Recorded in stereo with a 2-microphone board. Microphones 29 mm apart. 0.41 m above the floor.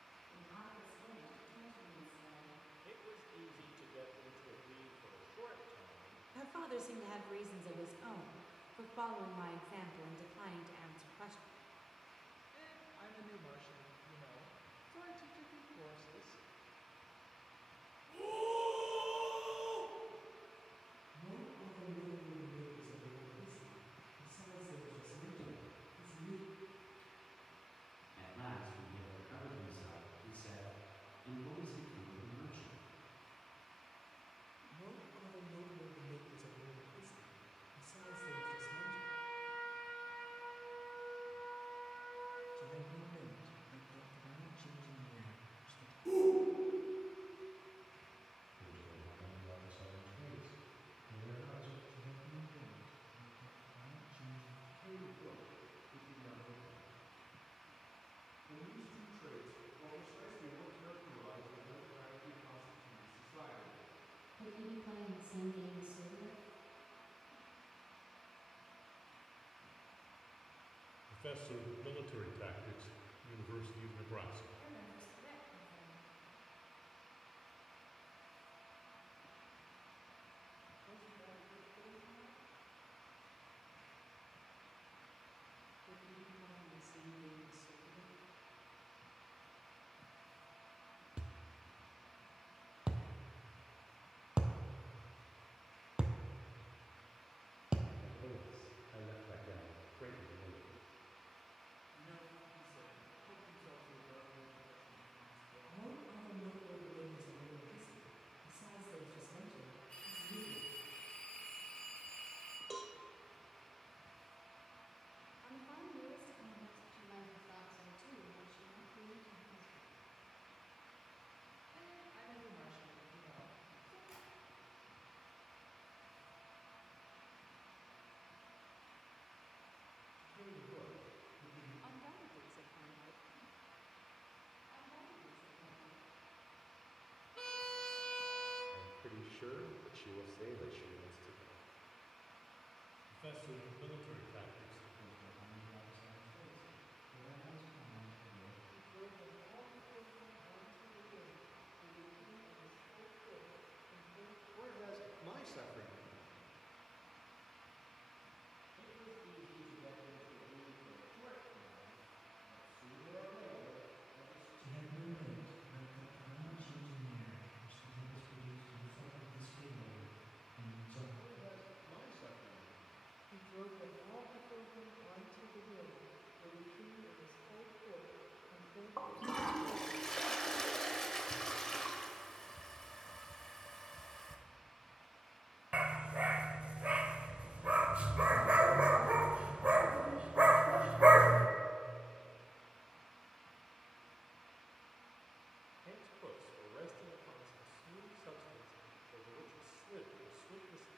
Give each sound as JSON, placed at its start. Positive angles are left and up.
{"t": 0.3, "sound": "a woman speaking", "side_deg": 60, "distance_m": 4.0}
{"t": 2.9, "sound": "a man speaking", "side_deg": -30, "distance_m": 1.0}
{"t": 6.3, "sound": "a woman speaking", "side_deg": -25, "distance_m": 0.9}
{"t": 12.5, "sound": "a woman speaking", "side_deg": 30, "distance_m": 0.8}
{"t": 18.1, "sound": "a scream", "side_deg": -15, "distance_m": 1.5}
{"t": 21.1, "sound": "a woman speaking", "side_deg": 40, "distance_m": 4.0}
{"t": 25.4, "sound": "a cupboard door", "side_deg": 65, "distance_m": 3.0}
{"t": 28.2, "sound": "a man speaking", "side_deg": 65, "distance_m": 4.0}
{"t": 34.7, "sound": "a woman speaking", "side_deg": 15, "distance_m": 1.5}
{"t": 38.0, "sound": "a trumpet", "side_deg": 65, "distance_m": 2.5}
{"t": 42.6, "sound": "a man speaking", "side_deg": 35, "distance_m": 1.2}
{"t": 46.0, "sound": "a shout", "side_deg": -5, "distance_m": 1.0}
{"t": 48.6, "sound": "a man speaking", "side_deg": -55, "distance_m": 2.5}
{"t": 51.9, "sound": "a man speaking", "side_deg": -50, "distance_m": 2.0}
{"t": 54.6, "sound": "a man speaking", "side_deg": -30, "distance_m": 2.0}
{"t": 58.5, "sound": "a man speaking", "side_deg": -5, "distance_m": 4.5}
{"t": 64.4, "sound": "a woman speaking", "side_deg": -50, "distance_m": 3.0}
{"t": 71.1, "sound": "a man speaking", "side_deg": 40, "distance_m": 1.1}
{"t": 74.4, "sound": "a woman speaking", "side_deg": 50, "distance_m": 2.5}
{"t": 80.8, "sound": "a woman speaking", "side_deg": 45, "distance_m": 1.5}
{"t": 85.8, "sound": "a woman speaking", "side_deg": -5, "distance_m": 1.3}
{"t": 91.2, "sound": "a thud", "side_deg": -35, "distance_m": 0.7}
{"t": 98.0, "sound": "a man speaking", "side_deg": 40, "distance_m": 1.1}
{"t": 101.9, "sound": "a man speaking", "side_deg": 25, "distance_m": 1.3}
{"t": 105.7, "sound": "a woman speaking", "side_deg": -25, "distance_m": 3.0}
{"t": 109.9, "sound": "a phone ringing", "side_deg": 40, "distance_m": 1.4}
{"t": 112.7, "sound": "a cowbell", "side_deg": 0, "distance_m": 0.7}
{"t": 115.4, "sound": "a woman speaking", "side_deg": 45, "distance_m": 1.4}
{"t": 116.9, "sound": "a woman speaking", "side_deg": 30, "distance_m": 2.5}
{"t": 121.7, "sound": "a woman speaking", "side_deg": -30, "distance_m": 1.6}
{"t": 124.1, "sound": "tapping", "side_deg": -20, "distance_m": 4.0}
{"t": 130.2, "sound": "a man speaking", "side_deg": 40, "distance_m": 1.7}
{"t": 131.8, "sound": "a woman speaking", "side_deg": -15, "distance_m": 0.8}
{"t": 134.7, "sound": "a woman speaking", "side_deg": 25, "distance_m": 2.5}
{"t": 137.4, "sound": "a violin", "side_deg": 20, "distance_m": 1.2}
{"t": 138.7, "sound": "a man speaking", "side_deg": 15, "distance_m": 0.9}
{"t": 143.1, "sound": "a man speaking", "side_deg": 15, "distance_m": 1.8}
{"t": 145.0, "sound": "a man speaking", "side_deg": 65, "distance_m": 2.5}
{"t": 148.7, "sound": "a woman speaking", "side_deg": 50, "distance_m": 1.9}
{"t": 154.6, "sound": "a man speaking", "side_deg": 15, "distance_m": 1.1}
{"t": 158.8, "sound": "a man speaking", "side_deg": -50, "distance_m": 2.5}
{"t": 164.6, "sound": "a man speaking", "side_deg": 70, "distance_m": 4.0}
{"t": 171.2, "sound": "a man speaking", "side_deg": 50, "distance_m": 2.0}
{"t": 173.3, "sound": "a woman speaking", "side_deg": 55, "distance_m": 1.3}
{"t": 179.0, "sound": "a toilet flushing", "side_deg": 20, "distance_m": 0.9}
{"t": 185.7, "sound": "a dog barking", "side_deg": -50, "distance_m": 0.5}
{"t": 195.8, "sound": "a man speaking", "side_deg": -25, "distance_m": 1.1}